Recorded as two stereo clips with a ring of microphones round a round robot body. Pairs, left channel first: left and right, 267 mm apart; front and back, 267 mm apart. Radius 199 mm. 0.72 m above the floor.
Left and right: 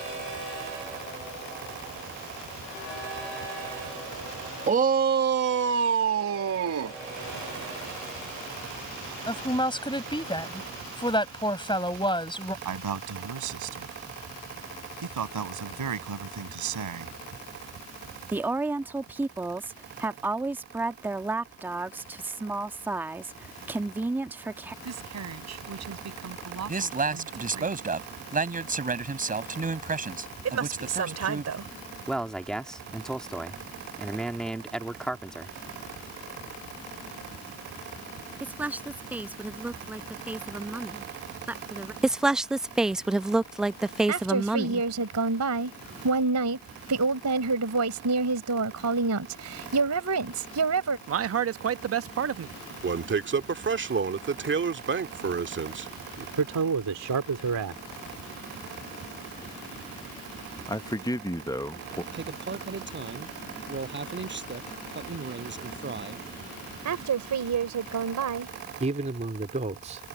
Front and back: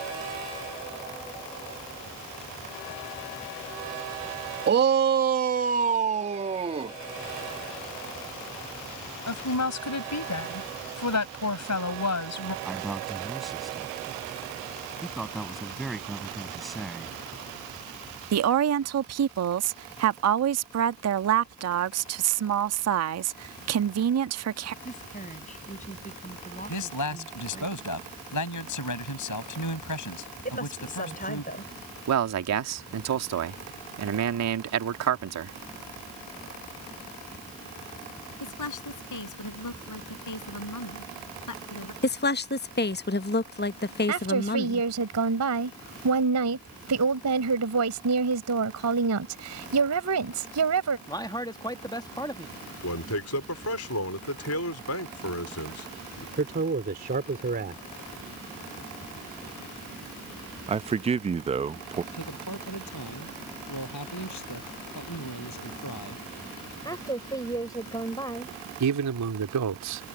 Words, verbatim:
Oh! Of whom else could it be then? For that poor fellow was... I thought to your sister. He thought that was a very clever thing to say. The Oriental peoples have always bred their lapdogs to small size, convenient for care. This carriage, which has become colossal. This last disposed of, Lanyard surrendered himself to new impressions, it of which the first time, though. Wells, I guess, and Tolstoy, and a man named Edward Carpenter. His fleshless face would have looked like the face of a mummy. But for the His fleshless face would have looked like the face After of a mummy. After three years had gone by, one night, the old man heard a voice near his door calling out, "Your Reverence, Your Reverence." My heart is quite the best part of me. One takes up a fresh loan at the Taylor's Bank, for instance. Her tongue was as sharp as her ass. I forgive you, though. Take a part at a time, roll half an inch step, cut and rings and fry. After three years had gone by, even among adults,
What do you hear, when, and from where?
4.7 s a shout: 145° right; by 7.0 s 110° right
9.3 s a woman speaking: 15° left
12.7 s a man speaking: 90° right
18.3 s a woman speaking: 175° right
24.8 s a woman speaking: 70° right
26.7 s a man speaking: 30° right
30.4 s a woman speaking: 70° right
32.1 s a man speaking: straight behind
38.4 s a woman speaking: 5° right
42.0 s a woman speaking: 5° right
44.1 s a woman speaking: 135° right
51.1 s a man speaking: 75° right
52.8 s a man speaking: 45° right
56.4 s a man speaking: 115° right
60.7 s a man speaking: 145° left
62.1 s a man speaking: 45° right
66.8 s a woman speaking: 80° right
68.8 s a man speaking: 160° right